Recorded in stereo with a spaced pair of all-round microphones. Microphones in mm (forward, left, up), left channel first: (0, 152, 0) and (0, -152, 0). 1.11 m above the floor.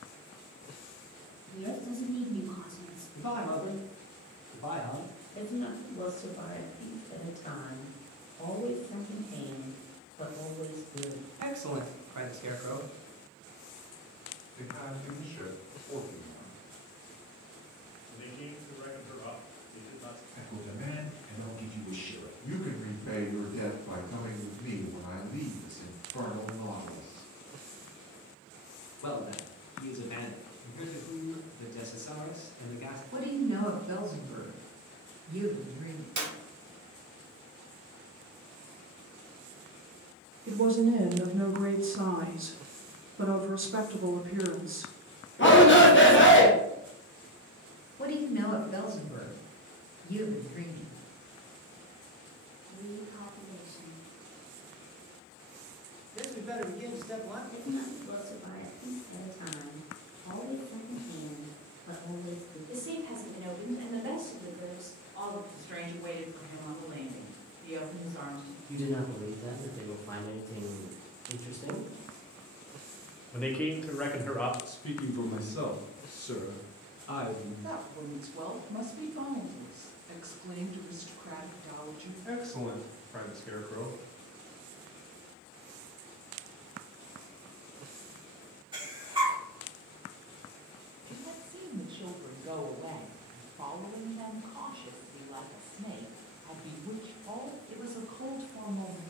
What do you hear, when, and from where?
1.5 s a woman speaking: 55° left (ahead or behind), 1.6 m
3.1 s a man speaking: 75° left (ahead or behind), 0.8 m
5.3 s a woman speaking: 25° left (ahead or behind), 1.0 m
11.4 s a man speaking: 70° right (ahead or behind), 0.5 m
14.6 s a man speaking: 60° left (ahead or behind), 1.5 m
18.1 s a man speaking: 50° left (ahead or behind), 1.0 m
20.3 s a man speaking: 35° right (ahead or behind), 1.5 m
22.4 s a man speaking: 65° left (ahead or behind), 0.8 m
29.0 s a man speaking: 75° left (ahead or behind), 0.6 m
33.1 s a woman speaking: 65° right (ahead or behind), 1.1 m
36.2 s a clap: 70° right (ahead or behind), 0.6 m
40.5 s a woman speaking: 45° right (ahead or behind), 0.5 m
45.4 s a shout: 40° left (ahead or behind), 0.6 m
48.0 s a woman speaking: 30° left (ahead or behind), 0.7 m
52.7 s a woman speaking: 60° left (ahead or behind), 1.5 m
56.1 s a man speaking: centre (ahead or behind), 0.8 m
57.5 s a woman speaking: 65° left (ahead or behind), 1.4 m
62.7 s a woman speaking: 40° right (ahead or behind), 1.1 m
65.5 s a woman speaking: 40° right (ahead or behind), 1.1 m
68.7 s a man speaking: 10° left (ahead or behind), 0.8 m
73.3 s a man speaking: 5° left (ahead or behind), 0.6 m
74.7 s a man speaking: 50° left (ahead or behind), 0.7 m
77.6 s a woman speaking: 45° right (ahead or behind), 0.7 m
82.2 s a man speaking: centre (ahead or behind), 1.0 m
88.7 s breathing: 15° right (ahead or behind), 0.9 m
91.1 s a woman speaking: 15° right (ahead or behind), 0.5 m
97.7 s a woman speaking: 50° right (ahead or behind), 0.6 m